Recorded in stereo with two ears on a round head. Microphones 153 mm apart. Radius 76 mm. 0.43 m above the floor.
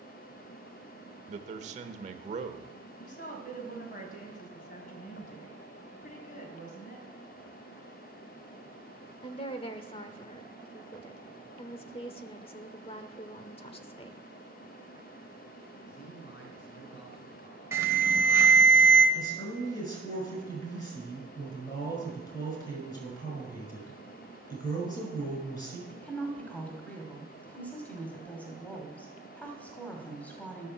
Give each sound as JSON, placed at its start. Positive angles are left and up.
{"t": 1.3, "sound": "a man speaking", "side_deg": -45, "distance_m": 1.1}
{"t": 3.0, "sound": "a woman speaking", "side_deg": 55, "distance_m": 2.5}
{"t": 9.2, "sound": "a woman speaking", "side_deg": 35, "distance_m": 1.0}
{"t": 15.9, "sound": "a man speaking", "side_deg": 75, "distance_m": 5.0}
{"t": 17.7, "sound": "an alarm", "side_deg": -15, "distance_m": 1.4}
{"t": 19.1, "sound": "a woman speaking", "side_deg": 25, "distance_m": 6.0}
{"t": 25.9, "sound": "a woman speaking", "side_deg": 10, "distance_m": 2.0}